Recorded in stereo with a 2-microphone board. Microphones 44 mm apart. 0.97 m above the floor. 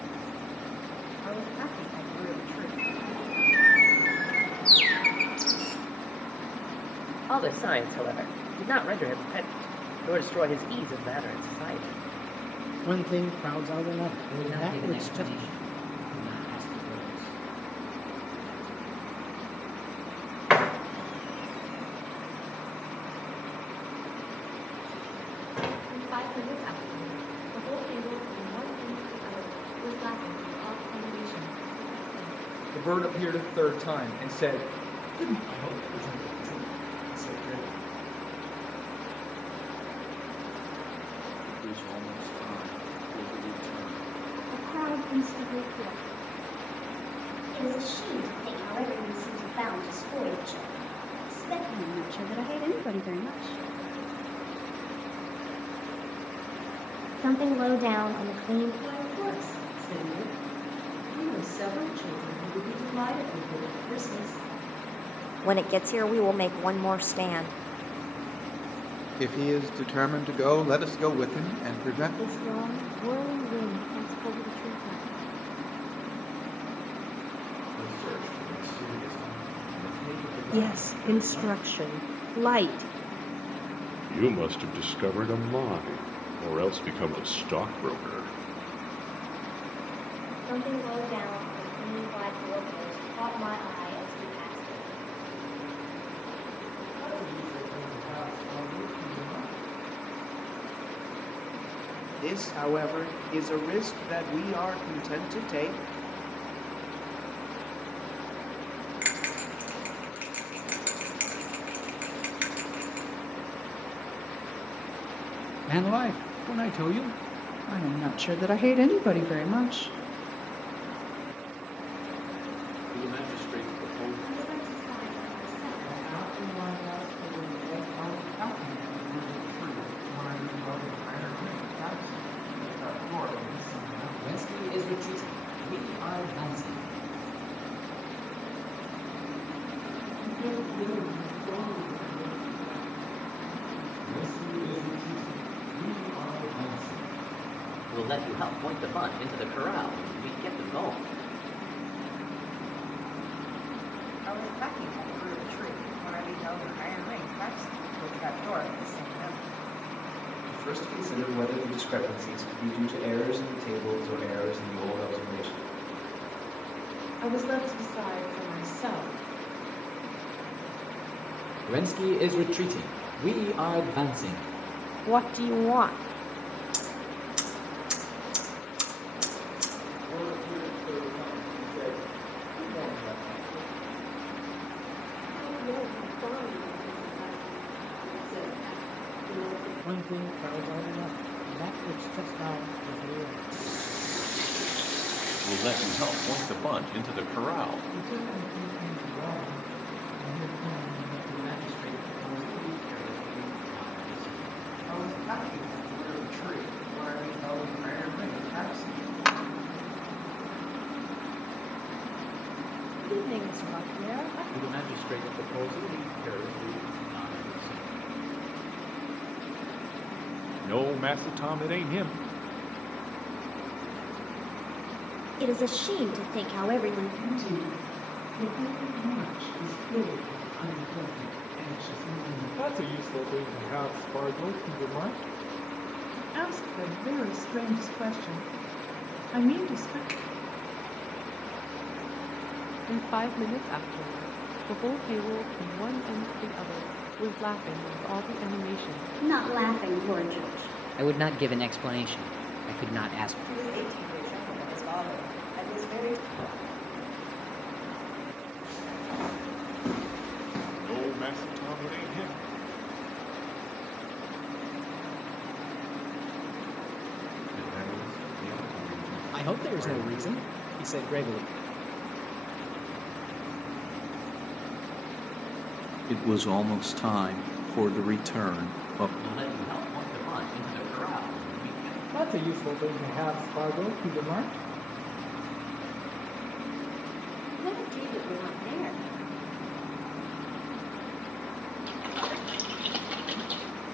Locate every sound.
1.2 s a man speaking: 50° left (ahead or behind), 1.3 m
2.8 s a bird: 20° left (ahead or behind), 1.9 m
7.3 s a woman speaking: 40° left (ahead or behind), 0.8 m
12.8 s a man speaking: 20° left (ahead or behind), 0.8 m
14.3 s a man speaking: 20° right (ahead or behind), 4 m
20.5 s a door slam: 15° right (ahead or behind), 2.5 m
25.9 s a woman speaking: 20° right (ahead or behind), 4 m
32.7 s a man speaking: 20° left (ahead or behind), 1.1 m
35.5 s a man speaking: 5° right (ahead or behind), 5.5 m
41.5 s a man speaking: 40° left (ahead or behind), 2 m
44.5 s a woman speaking: 75° right (ahead or behind), 1.4 m
47.5 s a woman speaking: 15° left (ahead or behind), 6.5 m
51.7 s a woman speaking: 20° left (ahead or behind), 0.7 m
57.2 s a woman speaking: 65° right (ahead or behind), 1.0 m
58.8 s a woman speaking: 5° left (ahead or behind), 8 m
65.4 s a woman speaking: 55° left (ahead or behind), 0.5 m
69.2 s a man speaking: 20° left (ahead or behind), 0.7 m
72.2 s a woman speaking: 40° left (ahead or behind), 0.6 m
77.8 s a man speaking: 25° right (ahead or behind), 4.5 m
80.5 s a woman speaking: 55° right (ahead or behind), 0.6 m
84.1 s a man speaking: 25° right (ahead or behind), 0.7 m
90.5 s a woman speaking: 35° left (ahead or behind), 4 m
97.0 s a man speaking: 10° left (ahead or behind), 7.5 m
102.2 s a man speaking: 20° left (ahead or behind), 1.1 m
109.0 s a bell: 40° right (ahead or behind), 2 m
115.7 s a man speaking: 20° left (ahead or behind), 0.9 m
117.7 s a woman speaking: 5° left (ahead or behind), 0.9 m
122.9 s a man speaking: 10° left (ahead or behind), 3.5 m
124.2 s a woman speaking: 5° left (ahead or behind), 9 m
125.8 s a woman speaking: 20° left (ahead or behind), 6.5 m
127.9 s a man speaking: 40° right (ahead or behind), 5 m
134.2 s a man speaking: 15° right (ahead or behind), 6.5 m
140.2 s a woman speaking: 25° left (ahead or behind), 9.5 m
144.0 s a man speaking: 15° left (ahead or behind), 7 m
147.9 s a man speaking: 35° left (ahead or behind), 2.5 m
154.3 s a man speaking: 45° left (ahead or behind), 3 m
160.5 s a man speaking: 15° left (ahead or behind), 5.5 m
167.2 s a woman speaking: 10° left (ahead or behind), 5 m
171.7 s a man speaking: 30° right (ahead or behind), 1.3 m
175.1 s a woman speaking: 40° left (ahead or behind), 0.5 m
176.7 s ticking: 20° right (ahead or behind), 2.5 m
180.0 s a man speaking: 5° left (ahead or behind), 4.5 m
185.2 s a woman speaking: 25° left (ahead or behind), 2.5 m
189.8 s a man speaking: 55° right (ahead or behind), 0.8 m
193.5 s a running tap: 15° left (ahead or behind), 8.5 m
195.4 s a man speaking: 5° left (ahead or behind), 1.2 m
197.9 s a woman speaking: 20° right (ahead or behind), 4.5 m
201.3 s a man speaking: 20° left (ahead or behind), 6 m
204.8 s a man speaking: 5° left (ahead or behind), 6 m
209.2 s a clap: centre (ahead or behind), 1.2 m
213.0 s a woman speaking: 35° right (ahead or behind), 1.1 m
214.5 s a man speaking: 35° right (ahead or behind), 2.5 m
220.6 s a man speaking: 35° right (ahead or behind), 0.6 m
225.4 s a woman speaking: 20° right (ahead or behind), 1.4 m
227.2 s a woman speaking: 25° left (ahead or behind), 9.5 m
232.6 s a man speaking: 40° left (ahead or behind), 1.1 m
236.2 s a woman speaking: 15° right (ahead or behind), 1.3 m
240.1 s a finger snap: 15° right (ahead or behind), 4.5 m
242.9 s a woman speaking: 40° left (ahead or behind), 0.6 m
249.2 s a woman speaking: 70° right (ahead or behind), 1.7 m
251.0 s a man speaking: 30° right (ahead or behind), 0.5 m
253.4 s a woman speaking: 75° right (ahead or behind), 4 m
256.3 s footsteps: 20° left (ahead or behind), 9 m; by 260.7 s 10° left (ahead or behind), 11.5 m
260.8 s a man speaking: 10° left (ahead or behind), 1.2 m
267.5 s a man speaking: centre (ahead or behind), 5.5 m
269.3 s a man speaking: 5° right (ahead or behind), 0.9 m
276.1 s a man speaking: 5° right (ahead or behind), 0.6 m
279.2 s a man speaking: 40° left (ahead or behind), 4 m
282.1 s a man speaking: 55° right (ahead or behind), 1.0 m
287.6 s a woman speaking: 30° left (ahead or behind), 3 m
291.9 s a splash: 35° right (ahead or behind), 1.6 m